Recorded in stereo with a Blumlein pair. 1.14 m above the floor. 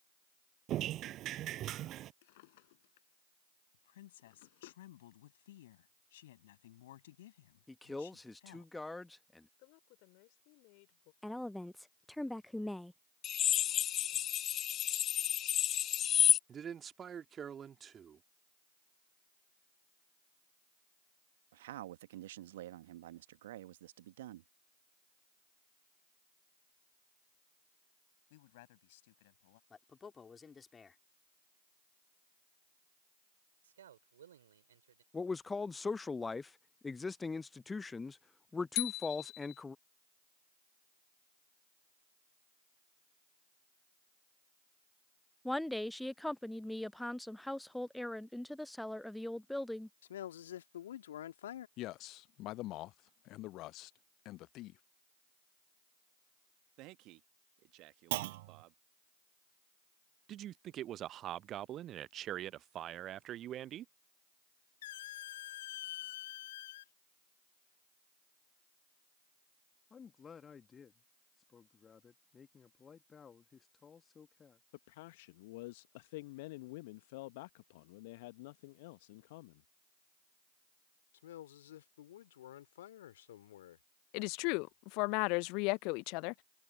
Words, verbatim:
Princess trembled with fear. She had nothing more to give him. He kills his two guards and fill up with a nicely made book. At all events, turn back who may. It inspired Carolyn too. How, with the conditions laid on him by Mister Gray, was this to be done? We would rather be stupid and polite. But Popopo was in despair. Scout willingly entered in. What was called social life, existing institutions, were too false and corrupt. One day she accompanied me upon some household errand into the cellar of the old building. Smells as if the woods were on fire. Yes, by the moth, and the rust, and the thief. Thank ye, ejaculated Bob. Did you think it was a hobgoblin in a chariot of fire after you, Andy? I'm glad I did, spoke the rabbit, making a polite bow with his tall silk hat. The passion was a thing men and women fell back upon when they had nothing else in common. Smells as if the woods were on fire somewhere. It is true, for matters re-echo each other.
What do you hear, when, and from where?
0.7 s dripping: 35° right
2.2 s a drawer: 50° left
3.7 s a woman speaking: 55° left
7.7 s a man speaking: 5° left
9.6 s a woman speaking: 45° left
11.2 s a woman speaking: 5° left
13.2 s a drill: 30° left
16.5 s a man speaking: 20° right
21.5 s a man speaking: 55° right
28.3 s a man speaking: 50° left
29.7 s a man speaking: 15° left
33.6 s a man speaking: 65° right
35.1 s a man speaking: 10° left
38.8 s a bicycle bell: 40° left
45.5 s a woman speaking: 5° left
50.0 s a man speaking: 60° left
51.8 s a man speaking: 35° left
56.8 s a man speaking: 40° right
58.1 s a clunk: 50° right
60.3 s a man speaking: 30° right
64.8 s a squeak: 55° left
69.9 s a man speaking: 20° left
74.7 s a man speaking: 50° left
81.1 s a man speaking: 60° left
84.1 s a woman speaking: 45° left